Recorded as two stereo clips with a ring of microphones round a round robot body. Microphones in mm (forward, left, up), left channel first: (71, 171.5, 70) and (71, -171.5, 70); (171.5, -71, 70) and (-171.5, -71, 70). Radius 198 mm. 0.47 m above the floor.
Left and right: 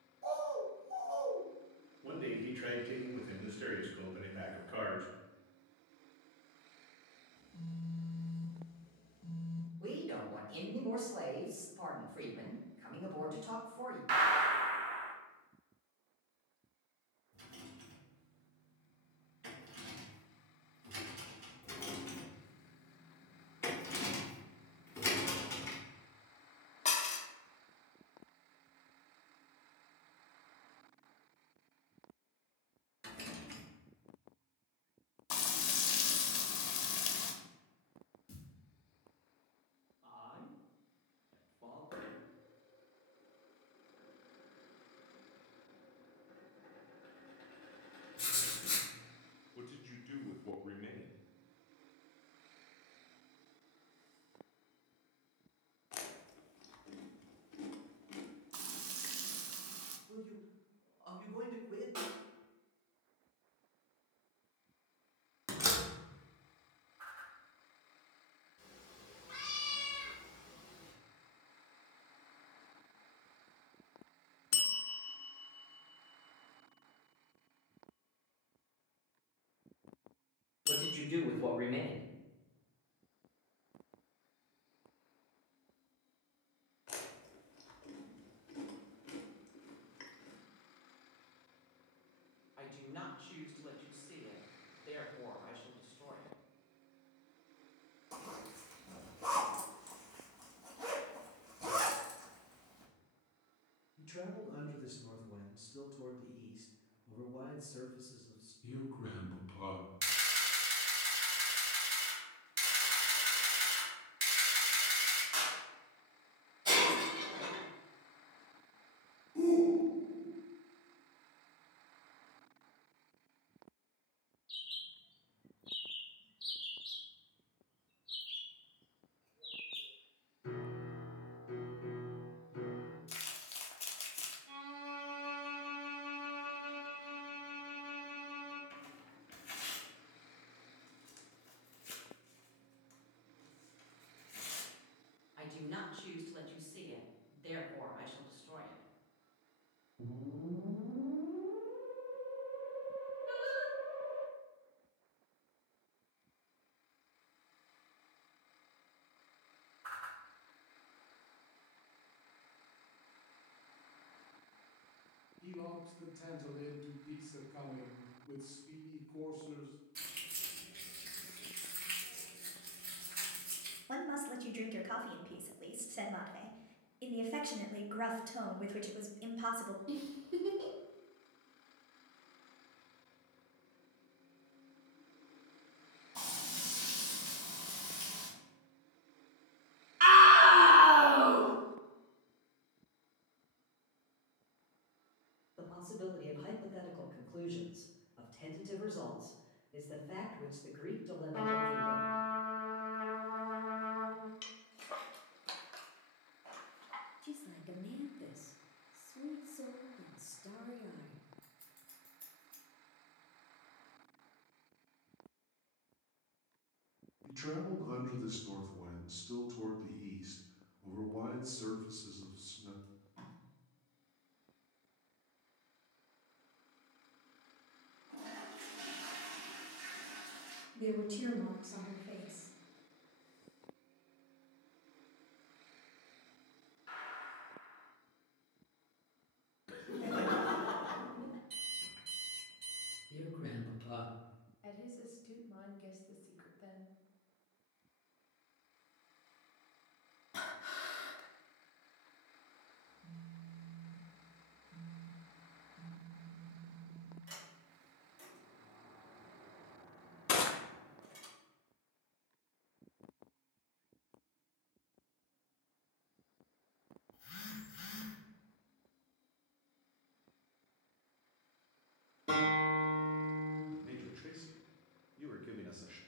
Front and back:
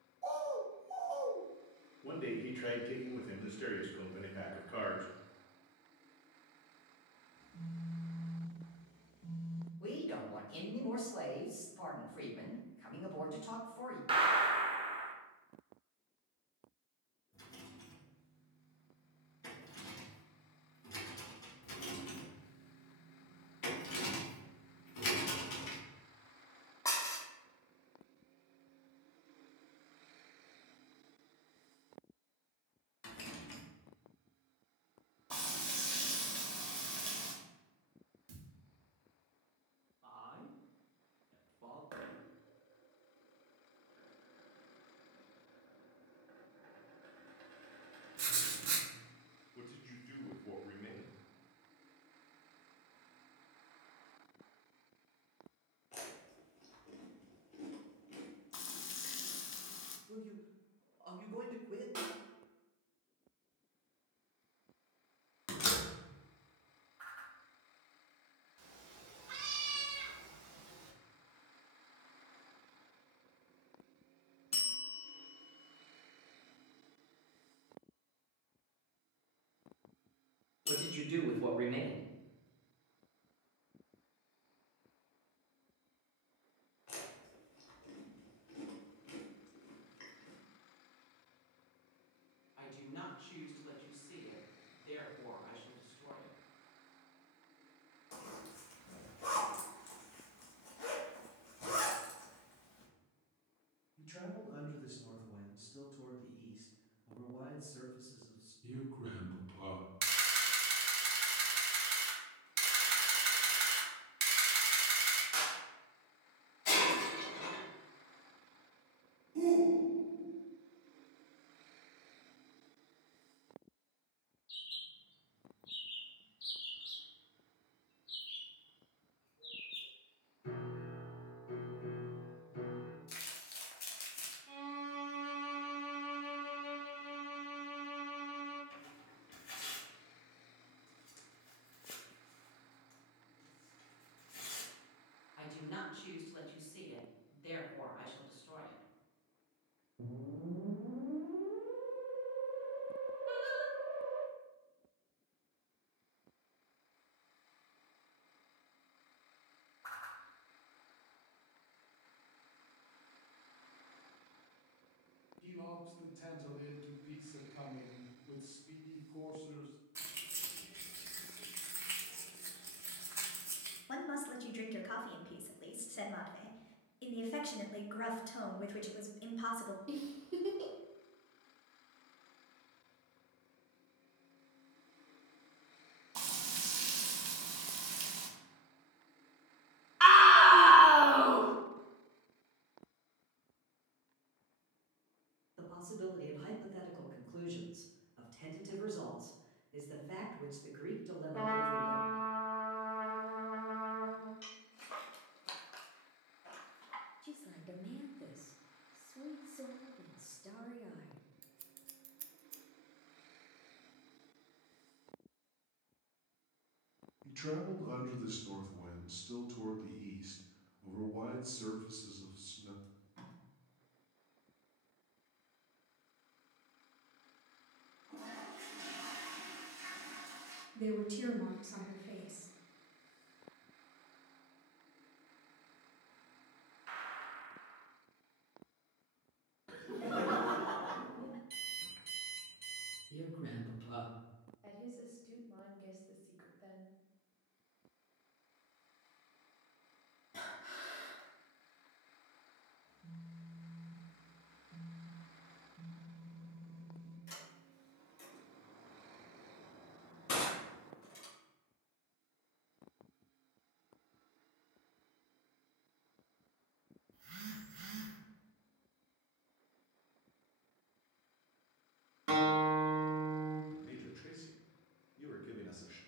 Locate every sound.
0.2 s a bird: 125° right, 1.5 m
2.0 s a man speaking: 50° right, 1.7 m
7.4 s a phone buzzing: 35° left, 0.9 m
9.8 s a man speaking: 40° right, 2.0 m
14.1 s a gunshot: 105° right, 0.7 m
17.3 s a rattle: 80° right, 1.6 m
21.6 s a rattle: 10° left, 1.2 m
26.9 s dishes clattering: 65° left, 0.5 m
33.0 s a rattle: 30° right, 1.0 m
35.3 s frying: 85° left, 0.7 m
38.3 s a thud: 165° left, 1.1 m
40.0 s a man speaking: 150° right, 1.1 m
41.9 s a dropped coin: 145° left, 0.9 m
48.2 s writing: 160° left, 0.9 m
49.5 s a man speaking: 35° left, 0.9 m
55.9 s chewing: 65° left, 0.6 m
58.5 s frying: 50° right, 0.5 m
60.1 s a man speaking: 125° right, 1.3 m
62.0 s a snare drum: 115° right, 1.9 m
65.5 s a door slam: 10° right, 0.9 m
67.0 s a whoosh: 95° right, 1.8 m
68.6 s a cat meowing: 160° left, 0.6 m
74.5 s a bell: 65° left, 0.7 m
80.7 s a man speaking: 170° right, 1.5 m
86.9 s chewing: 45° left, 0.9 m
92.6 s a woman speaking: 5° left, 2.0 m
98.1 s a zipper: 10° right, 1.4 m
104.0 s a man speaking: 60° left, 1.3 m
108.6 s a man speaking: 110° left, 1.1 m
110.0 s a camera shutter: 145° right, 1.3 m
115.3 s a clap: 120° right, 1.7 m
116.7 s breaking glass: 15° right, 1.3 m
119.3 s a shout: 170° left, 1.0 m
124.5 s a bird: straight ahead, 1.1 m
130.4 s a piano: 45° left, 0.9 m
133.1 s crumpling: 30° left, 0.7 m
134.5 s a violin: 95° right, 1.9 m
138.7 s tearing paper: 30° left, 1.4 m
145.4 s a woman speaking: 40° right, 1.7 m
150.0 s a whoosh: 130° right, 0.9 m
153.3 s singing: 125° right, 1.7 m
159.8 s a whoosh: 75° right, 0.9 m
165.4 s a man speaking: 20° left, 1.6 m
169.9 s keys jangling: 105° right, 0.8 m
173.9 s a woman speaking: 35° right, 0.9 m
179.9 s a giggle: 125° right, 1.1 m
186.2 s frying: 165° right, 0.9 m
190.0 s a scream: 85° right, 0.7 m
195.6 s a man speaking: 175° right, 1.5 m
201.3 s a trumpet: 80° left, 0.7 m
204.4 s footsteps: 75° left, 0.7 m; by 207.1 s 60° right, 2 m
207.2 s a woman speaking: 80° left, 0.7 m
211.4 s scissors: 165° right, 0.5 m
217.2 s a man speaking: 160° right, 1.1 m
222.8 s tape being pulled: 145° right, 1.4 m
228.1 s a toilet flushing: 100° right, 0.6 m
230.8 s a woman speaking: 150° right, 1.0 m
236.9 s a gunshot: 165° left, 0.6 m
239.7 s laughter: 80° left, 0.7 m
241.5 s an alarm clock: 115° right, 1.5 m
243.1 s a man speaking: 40° left, 1.2 m
244.6 s a woman speaking: 100° left, 0.9 m
250.3 s breathing: 65° left, 0.6 m
252.8 s a phone buzzing: 95° right, 1.6 m
257.3 s a sliding door: 55° right, 1.9 m
260.3 s crushing: 50° left, 0.5 m
267.1 s a phone buzzing: 120° left, 0.7 m
272.3 s a guitar: 165° right, 1.2 m
273.7 s a man speaking: 5° right, 0.8 m